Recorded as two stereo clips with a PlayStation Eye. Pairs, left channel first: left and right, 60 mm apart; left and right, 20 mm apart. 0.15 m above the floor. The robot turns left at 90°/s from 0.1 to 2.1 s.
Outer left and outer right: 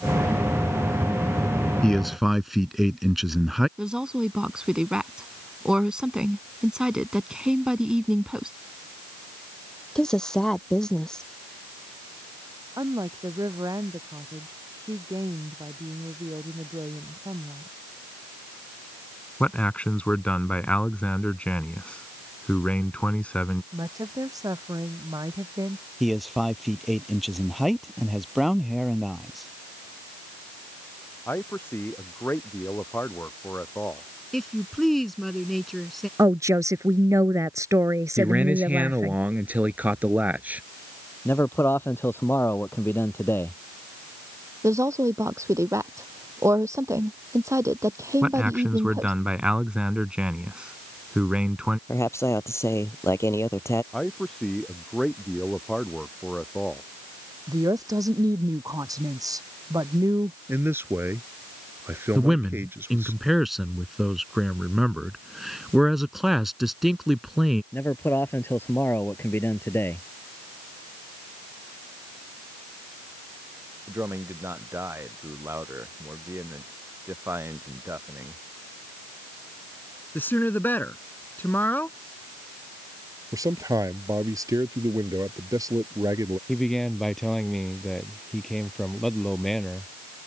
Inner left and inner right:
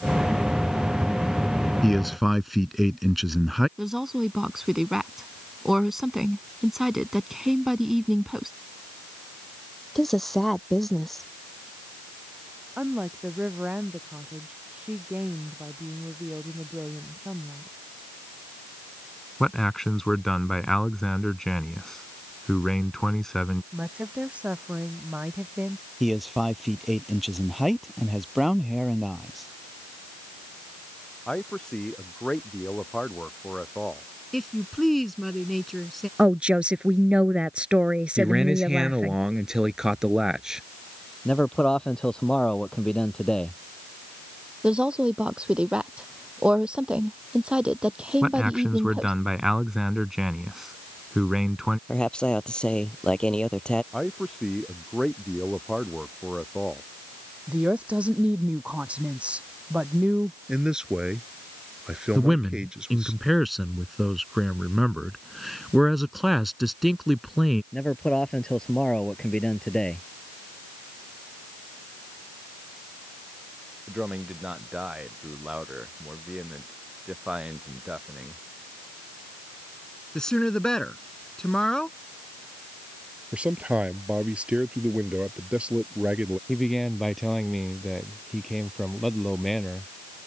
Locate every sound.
1.8 s a man speaking: 10° left (ahead or behind); by 3.7 s 5° right (ahead or behind)
3.8 s a woman speaking: 15° right (ahead or behind)
9.9 s a woman speaking: 10° left (ahead or behind)
12.8 s a woman speaking: 70° right (ahead or behind)
19.4 s a man speaking: 20° left (ahead or behind)
23.7 s a woman speaking: 70° right (ahead or behind)
26.0 s a man speaking: 5° right (ahead or behind)
31.3 s a man speaking: 35° left (ahead or behind)
34.3 s a woman speaking: 5° left (ahead or behind)
36.2 s a woman speaking: 55° right (ahead or behind)
38.2 s a man speaking: 25° right (ahead or behind)
41.2 s a man speaking: 35° left (ahead or behind)
44.6 s a woman speaking: 55° right (ahead or behind)
48.2 s a man speaking: 15° right (ahead or behind)
51.9 s a man speaking: 45° left (ahead or behind)
53.9 s a man speaking: 5° left (ahead or behind)
57.5 s a woman speaking: 65° right (ahead or behind)
60.5 s a man speaking: 35° right (ahead or behind)
62.1 s a man speaking: centre (ahead or behind)
67.7 s a man speaking: 35° left (ahead or behind)
73.9 s a man speaking: 45° right (ahead or behind)
80.2 s a woman speaking: 35° left (ahead or behind)
83.3 s a man speaking: 65° right (ahead or behind)
86.5 s a man speaking: 5° left (ahead or behind)